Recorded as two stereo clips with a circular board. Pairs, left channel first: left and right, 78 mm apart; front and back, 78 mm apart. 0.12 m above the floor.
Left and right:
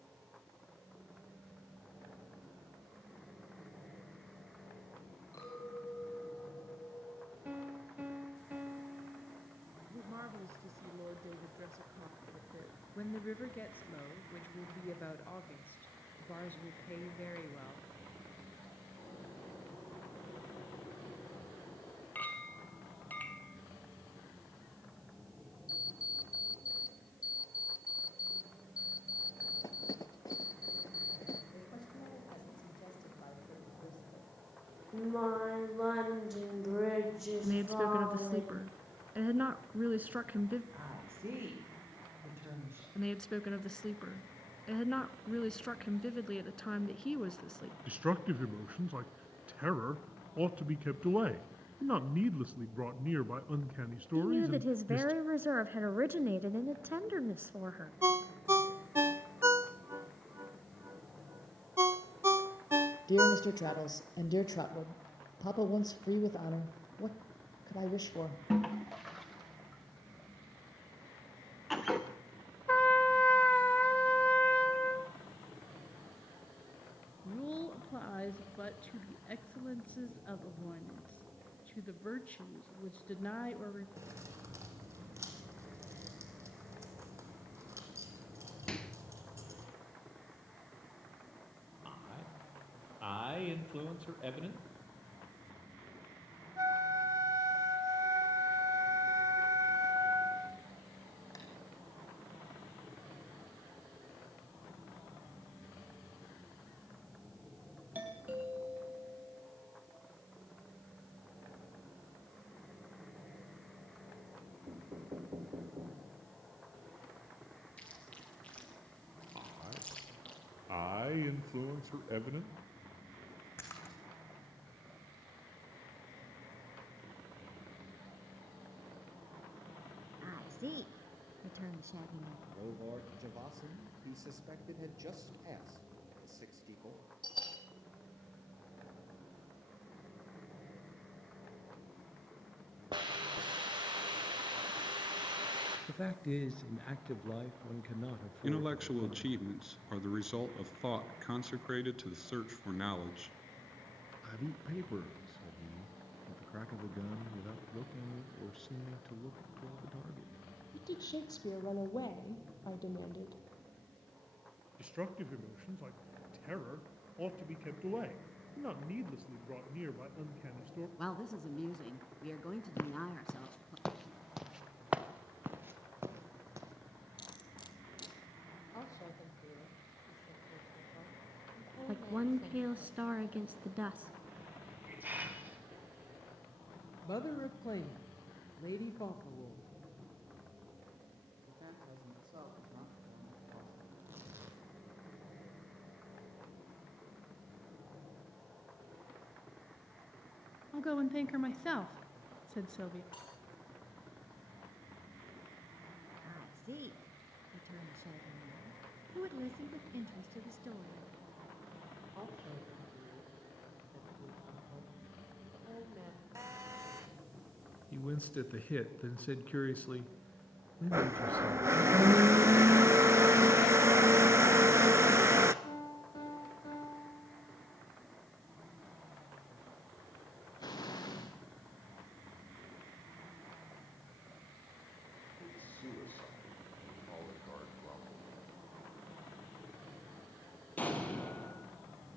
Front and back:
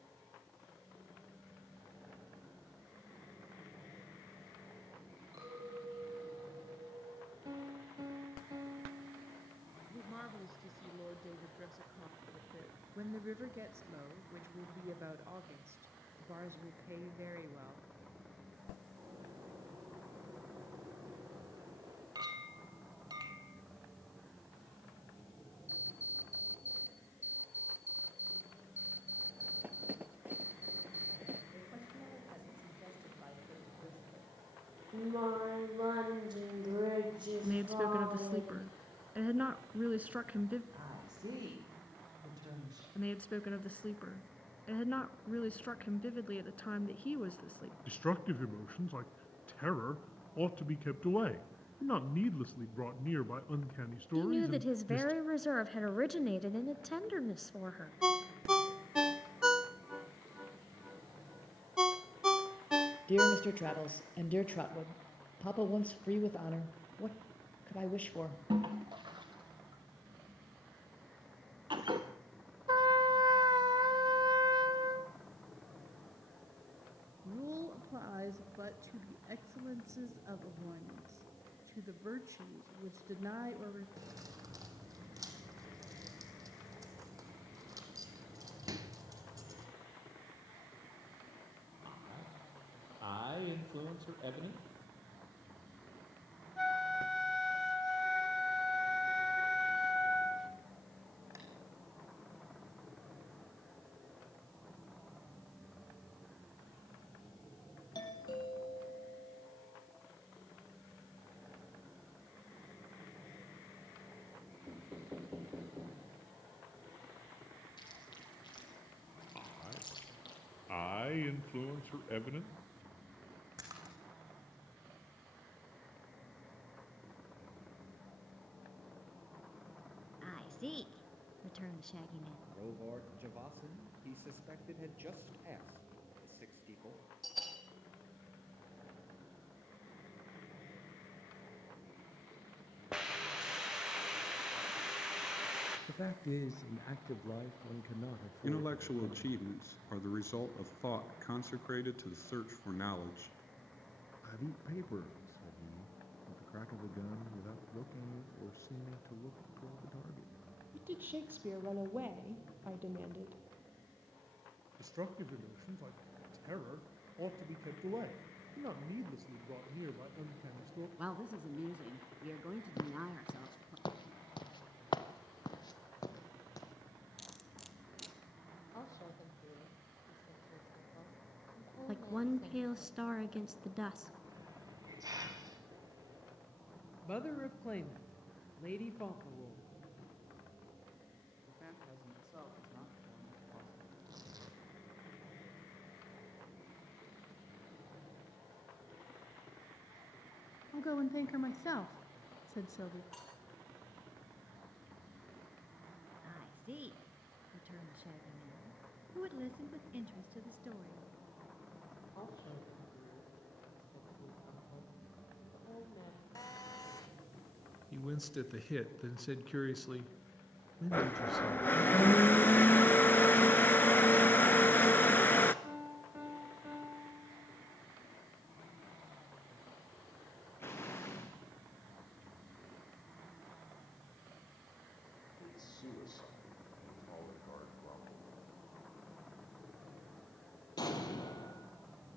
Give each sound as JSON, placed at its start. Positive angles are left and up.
{"t": 5.3, "sound": "a clink", "azimuth_deg": 135, "distance_m": 9.5}
{"t": 7.5, "sound": "a piano", "azimuth_deg": -155, "distance_m": 2.5}
{"t": 9.9, "sound": "a woman speaking", "azimuth_deg": -90, "distance_m": 1.4}
{"t": 12.9, "sound": "a woman speaking", "azimuth_deg": 145, "distance_m": 1.9}
{"t": 19.0, "sound": "boiling", "azimuth_deg": 145, "distance_m": 10.0}
{"t": 22.1, "sound": "a clink", "azimuth_deg": 155, "distance_m": 2.0}
{"t": 25.7, "sound": "an alarm clock", "azimuth_deg": 115, "distance_m": 1.4}
{"t": 31.5, "sound": "a woman speaking", "azimuth_deg": 105, "distance_m": 7.5}
{"t": 34.9, "sound": "singing", "azimuth_deg": -175, "distance_m": 7.5}
{"t": 37.4, "sound": "a woman speaking", "azimuth_deg": -135, "distance_m": 1.2}
{"t": 40.7, "sound": "a woman speaking", "azimuth_deg": -150, "distance_m": 9.0}
{"t": 43.0, "sound": "a woman speaking", "azimuth_deg": 25, "distance_m": 1.1}
{"t": 47.9, "sound": "a man speaking", "azimuth_deg": -45, "distance_m": 1.1}
{"t": 54.1, "sound": "a woman speaking", "azimuth_deg": -85, "distance_m": 1.1}
{"t": 58.0, "sound": "a ringtone", "azimuth_deg": -105, "distance_m": 0.8}
{"t": 63.1, "sound": "a man speaking", "azimuth_deg": 70, "distance_m": 2.5}
{"t": 68.5, "sound": "a toilet flushing", "azimuth_deg": 180, "distance_m": 3.0}
{"t": 72.7, "sound": "a trumpet", "azimuth_deg": 160, "distance_m": 1.5}
{"t": 77.2, "sound": "a woman speaking", "azimuth_deg": 155, "distance_m": 1.8}
{"t": 84.0, "sound": "keys jangling", "azimuth_deg": -140, "distance_m": 3.5}
{"t": 88.7, "sound": "a microwave", "azimuth_deg": 165, "distance_m": 1.6}
{"t": 91.8, "sound": "a man speaking", "azimuth_deg": -165, "distance_m": 4.0}
{"t": 96.6, "sound": "a flute", "azimuth_deg": -85, "distance_m": 1.9}
{"t": 101.3, "sound": "tapping", "azimuth_deg": 130, "distance_m": 6.5}
{"t": 108.0, "sound": "a doorbell", "azimuth_deg": -20, "distance_m": 5.5}
{"t": 114.7, "sound": "knocking", "azimuth_deg": -105, "distance_m": 3.0}
{"t": 117.8, "sound": "chewing", "azimuth_deg": 15, "distance_m": 9.5}
{"t": 119.3, "sound": "a man speaking", "azimuth_deg": -65, "distance_m": 2.0}
{"t": 123.6, "sound": "a splash", "azimuth_deg": 145, "distance_m": 6.0}
{"t": 130.2, "sound": "a woman speaking", "azimuth_deg": -80, "distance_m": 1.5}
{"t": 132.5, "sound": "a man speaking", "azimuth_deg": -120, "distance_m": 3.0}
{"t": 137.2, "sound": "a bell", "azimuth_deg": 90, "distance_m": 4.5}
{"t": 142.9, "sound": "a hiss", "azimuth_deg": -100, "distance_m": 4.5}
{"t": 145.9, "sound": "a man speaking", "azimuth_deg": 15, "distance_m": 1.7}
{"t": 148.4, "sound": "a man speaking", "azimuth_deg": -10, "distance_m": 1.7}
{"t": 154.2, "sound": "a man speaking", "azimuth_deg": 5, "distance_m": 1.5}
{"t": 160.7, "sound": "a woman speaking", "azimuth_deg": 120, "distance_m": 3.5}
{"t": 164.8, "sound": "a man speaking", "azimuth_deg": -165, "distance_m": 2.0}
{"t": 171.0, "sound": "a woman speaking", "azimuth_deg": 155, "distance_m": 1.6}
{"t": 172.8, "sound": "footsteps", "azimuth_deg": 30, "distance_m": 1.9}
{"t": 177.2, "sound": "cutlery clinking", "azimuth_deg": 85, "distance_m": 2.0}
{"t": 178.7, "sound": "a woman speaking", "azimuth_deg": 45, "distance_m": 4.5}
{"t": 181.9, "sound": "a woman speaking", "azimuth_deg": -110, "distance_m": 1.1}
{"t": 184.2, "sound": "a hiss", "azimuth_deg": -155, "distance_m": 3.5}
{"t": 187.1, "sound": "a woman speaking", "azimuth_deg": 70, "distance_m": 2.5}
{"t": 191.4, "sound": "a man speaking", "azimuth_deg": -100, "distance_m": 7.5}
{"t": 193.9, "sound": "tearing paper", "azimuth_deg": -150, "distance_m": 4.5}
{"t": 200.7, "sound": "a woman speaking", "azimuth_deg": 10, "distance_m": 1.6}
{"t": 203.1, "sound": "cutlery clinking", "azimuth_deg": 85, "distance_m": 7.5}
{"t": 206.2, "sound": "a woman speaking", "azimuth_deg": -125, "distance_m": 1.8}
{"t": 212.2, "sound": "a woman speaking", "azimuth_deg": -25, "distance_m": 9.0}
{"t": 216.3, "sound": "a phone buzzing", "azimuth_deg": -40, "distance_m": 2.5}
{"t": 217.9, "sound": "a man speaking", "azimuth_deg": 90, "distance_m": 1.8}
{"t": 220.9, "sound": "a blender", "azimuth_deg": -55, "distance_m": 1.0}
{"t": 225.6, "sound": "a piano", "azimuth_deg": 115, "distance_m": 8.0}
{"t": 230.6, "sound": "an explosion", "azimuth_deg": 60, "distance_m": 3.5}
{"t": 235.4, "sound": "a man speaking", "azimuth_deg": 25, "distance_m": 6.0}
{"t": 240.8, "sound": "an explosion", "azimuth_deg": 20, "distance_m": 3.5}